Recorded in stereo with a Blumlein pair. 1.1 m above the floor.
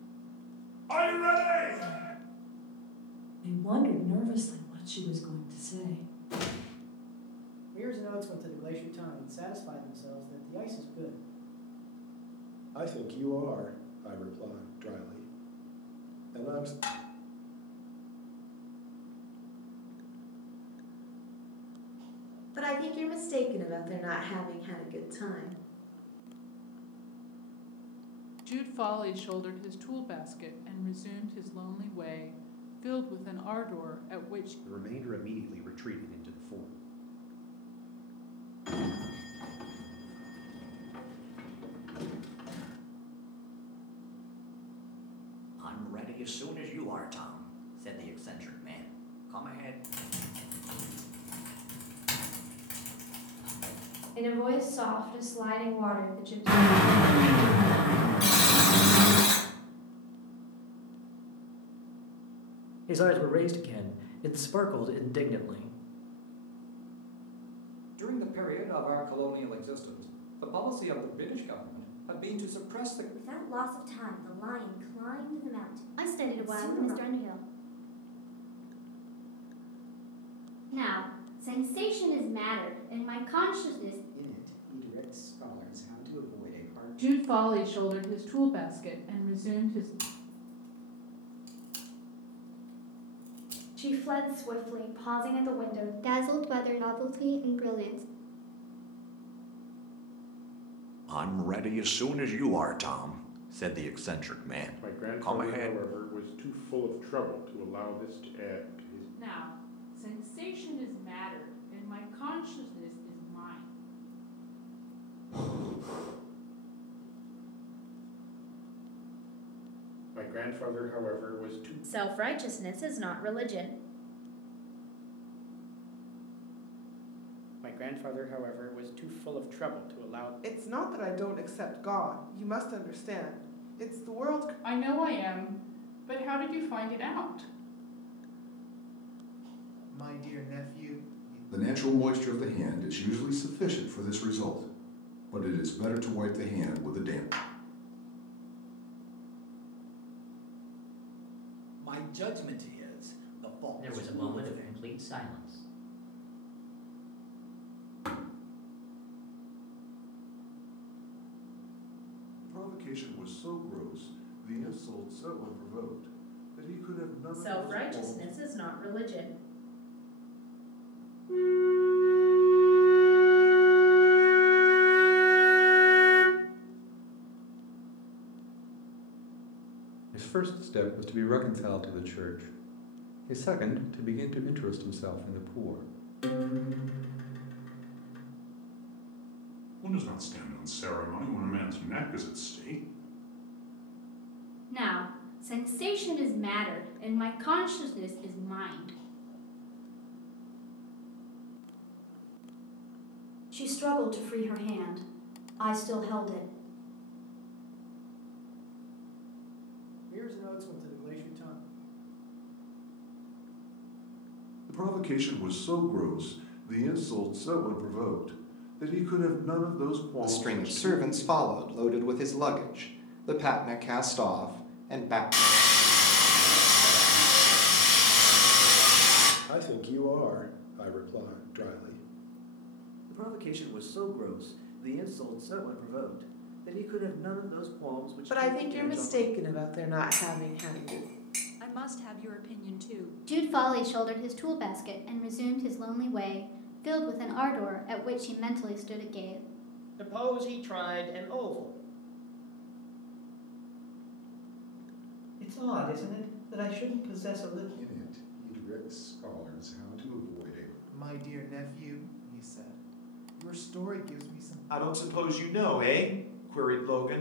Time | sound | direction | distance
0.9 | a shout | straight ahead | 1.4 m
3.4 | a woman speaking | straight ahead | 2.5 m
6.3 | a whoosh | 30° left | 0.7 m
7.7 | a man speaking | 40° right | 1.3 m
12.8 | a man speaking | 25° right | 1.0 m
16.8 | dishes clattering | 65° left | 0.6 m
22.6 | a woman speaking | 20° left | 2 m
28.5 | a woman speaking | 40° left | 0.5 m
34.6 | a man speaking | 15° right | 0.6 m
38.7 | a sliding door | 15° left | 0.6 m
45.6 | a man speaking | 10° right | 1.3 m
49.8 | typing on a keyboard | 15° left | 1.7 m
54.1 | a woman speaking | 10° left | 2 m
56.5 | a drill | 15° right | 2.5 m
58.2 | a buzzer | 10° left | 1.6 m
62.9 | a man speaking | 45° left | 0.7 m
68.0 | a man speaking | 65° right | 0.7 m
73.1 | a woman speaking | 10° left | 2 m
76.0 | a woman speaking | 60° right | 0.5 m
80.7 | a woman speaking | 45° right | 0.9 m
84.1 | a man speaking | 60° right | 1.0 m
87.0 | a woman speaking | 45° right | 0.5 m
90.0 | scissors | 60° right | 0.9 m
93.8 | a woman speaking | straight ahead | 1.5 m
96.0 | a woman speaking | 55° right | 0.5 m
101.1 | a man speaking | 20° right | 0.5 m
104.8 | a man speaking | 35° left | 0.5 m
109.2 | a woman speaking | straight ahead | 1.2 m
115.3 | breathing | 10° left | 1.1 m
120.2 | a man speaking | 5° right | 2.5 m
121.8 | a woman speaking | 35° right | 0.6 m
127.6 | a man speaking | 35° right | 0.6 m
130.4 | a woman speaking | straight ahead | 1.0 m
134.6 | a woman speaking | 20° left | 1.6 m
139.9 | a man speaking | 5° right | 1.3 m
141.5 | a man speaking | 30° left | 1.3 m
147.3 | a clap | 60° right | 1.0 m
151.8 | a man speaking | 60° right | 0.6 m
153.8 | a man speaking | 5° right | 2.5 m
158.1 | tapping | straight ahead | 2.5 m
162.4 | a man speaking | 20° left | 1.3 m
167.3 | a woman speaking | 30° right | 1.6 m
171.3 | a flute | 30° left | 1.1 m
180.1 | a man speaking | 55° left | 0.6 m
186.2 | a guitar | 20° left | 0.8 m
189.8 | a man speaking | 5° right | 2 m
194.7 | a woman speaking | 5° right | 1.8 m
203.5 | a woman speaking | 5° left | 1.9 m
210.1 | a man speaking | 35° right | 1.1 m
214.7 | a man speaking | 5° right | 1.1 m
220.2 | a man speaking | 5° left | 1.0 m
225.3 | sawing | 30° left | 1.2 m
229.5 | a man speaking | 65° left | 0.5 m
233.1 | a man speaking | 55° right | 0.6 m
238.3 | a woman speaking | 40° left | 0.8 m
240.1 | cutlery clinking | 20° right | 0.9 m
241.6 | a woman speaking | 25° left | 0.6 m
243.3 | a woman speaking | 5° left | 1.0 m
250.0 | a man speaking | 15° right | 1.1 m
255.4 | a man speaking | 10° left | 1.6 m
257.8 | a man speaking | 5° left | 2.5 m
260.9 | a man speaking | 25° right | 0.7 m
264.7 | a man speaking | 65° left | 0.7 m